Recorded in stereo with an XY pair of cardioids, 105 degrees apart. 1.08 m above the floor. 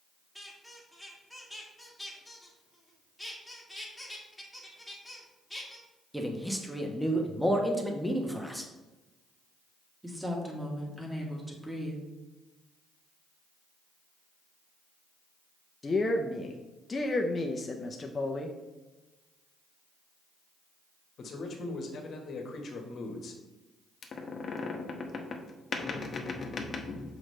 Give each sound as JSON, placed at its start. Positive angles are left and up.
{"t": 0.3, "sound": "a squeak", "azimuth_deg": 0, "distance_m": 1.6}
{"t": 6.1, "sound": "a man speaking", "azimuth_deg": 0, "distance_m": 1.0}
{"t": 10.0, "sound": "a woman speaking", "azimuth_deg": -5, "distance_m": 1.6}
{"t": 15.8, "sound": "a woman speaking", "azimuth_deg": 30, "distance_m": 0.6}
{"t": 21.2, "sound": "a man speaking", "azimuth_deg": 55, "distance_m": 1.3}
{"t": 24.0, "sound": "a squeak", "azimuth_deg": 40, "distance_m": 0.9}